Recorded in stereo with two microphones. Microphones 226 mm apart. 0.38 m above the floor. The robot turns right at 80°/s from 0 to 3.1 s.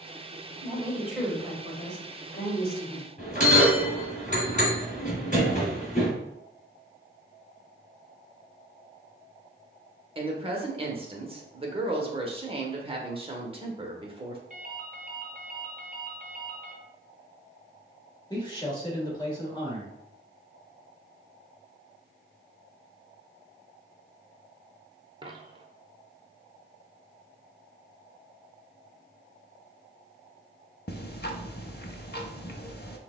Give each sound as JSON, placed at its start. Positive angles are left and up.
{"t": 0.6, "sound": "a woman speaking", "azimuth_deg": -40, "distance_m": 1.9}
{"t": 3.2, "sound": "a bell", "side_deg": 35, "distance_m": 2.5}
{"t": 10.2, "sound": "a woman speaking", "side_deg": -25, "distance_m": 0.9}
{"t": 14.5, "sound": "a ringtone", "side_deg": -35, "distance_m": 1.0}
{"t": 18.3, "sound": "a man speaking", "side_deg": 20, "distance_m": 1.4}
{"t": 25.2, "sound": "a dropped coin", "side_deg": -25, "distance_m": 0.7}
{"t": 30.9, "sound": "ticking", "side_deg": 45, "distance_m": 0.6}